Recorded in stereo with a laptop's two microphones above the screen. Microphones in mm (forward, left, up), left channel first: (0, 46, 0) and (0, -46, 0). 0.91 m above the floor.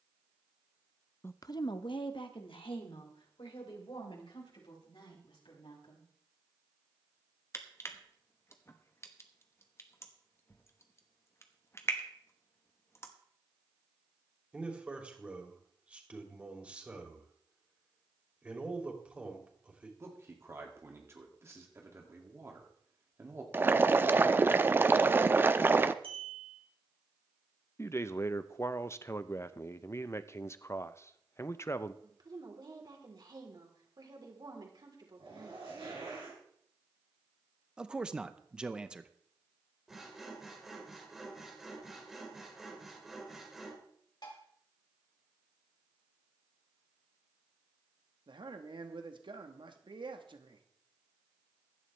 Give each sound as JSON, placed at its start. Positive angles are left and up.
{"t": 1.2, "sound": "a woman speaking", "side_deg": 25, "distance_m": 0.5}
{"t": 7.5, "sound": "crushing", "side_deg": 30, "distance_m": 1.0}
{"t": 14.5, "sound": "a man speaking", "side_deg": -15, "distance_m": 3.0}
{"t": 20.0, "sound": "a man speaking", "side_deg": -30, "distance_m": 2.0}
{"t": 23.5, "sound": "boiling", "side_deg": -25, "distance_m": 0.6}
{"t": 26.0, "sound": "a clink", "side_deg": -85, "distance_m": 3.5}
{"t": 27.8, "sound": "a man speaking", "side_deg": 30, "distance_m": 0.6}
{"t": 32.0, "sound": "a woman speaking", "side_deg": -55, "distance_m": 3.0}
{"t": 35.2, "sound": "a zipper", "side_deg": -80, "distance_m": 5.5}
{"t": 37.8, "sound": "a man speaking", "side_deg": -10, "distance_m": 0.7}
{"t": 39.9, "sound": "sawing", "side_deg": -5, "distance_m": 1.8}
{"t": 44.2, "sound": "dishes clattering", "side_deg": 55, "distance_m": 2.5}
{"t": 48.3, "sound": "a man speaking", "side_deg": -70, "distance_m": 1.2}